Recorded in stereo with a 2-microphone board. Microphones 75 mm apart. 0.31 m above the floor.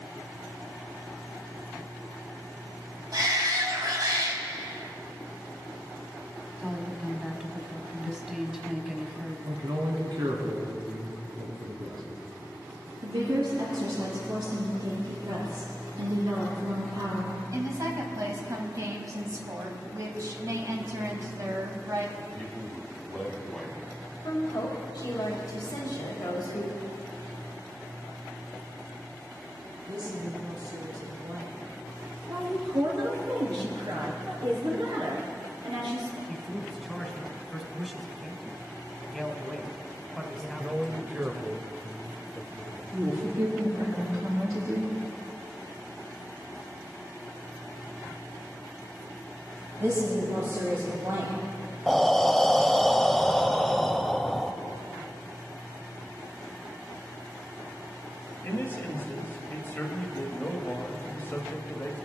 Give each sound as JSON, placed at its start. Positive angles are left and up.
{"t": 3.1, "sound": "a shout", "side_deg": -55, "distance_m": 2.0}
{"t": 6.6, "sound": "a woman speaking", "side_deg": -5, "distance_m": 1.7}
{"t": 9.4, "sound": "a man speaking", "side_deg": -70, "distance_m": 2.5}
{"t": 13.0, "sound": "a woman speaking", "side_deg": -75, "distance_m": 4.5}
{"t": 17.5, "sound": "a woman speaking", "side_deg": -50, "distance_m": 2.5}
{"t": 22.2, "sound": "a man speaking", "side_deg": 0, "distance_m": 3.0}
{"t": 24.2, "sound": "a woman speaking", "side_deg": 55, "distance_m": 3.5}
{"t": 29.9, "sound": "a woman speaking", "side_deg": -65, "distance_m": 5.0}
{"t": 32.3, "sound": "a woman speaking", "side_deg": -75, "distance_m": 4.0}
{"t": 36.3, "sound": "a man speaking", "side_deg": 0, "distance_m": 1.7}
{"t": 40.4, "sound": "a man speaking", "side_deg": -20, "distance_m": 0.9}
{"t": 42.9, "sound": "a woman speaking", "side_deg": -50, "distance_m": 3.5}
{"t": 49.8, "sound": "a woman speaking", "side_deg": -40, "distance_m": 1.9}
{"t": 51.9, "sound": "breathing", "side_deg": 5, "distance_m": 0.5}
{"t": 58.4, "sound": "a man speaking", "side_deg": 30, "distance_m": 1.5}